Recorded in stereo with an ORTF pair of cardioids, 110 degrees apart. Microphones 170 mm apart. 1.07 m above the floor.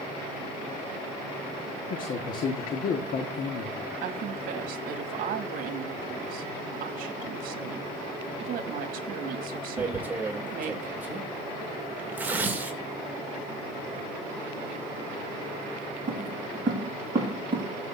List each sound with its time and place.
1.9 s a man speaking: 55° left, 1.6 m
4.0 s a woman speaking: 60° right, 2.5 m
9.8 s tearing paper: 10° right, 2.5 m
16.1 s footsteps: 30° right, 5 m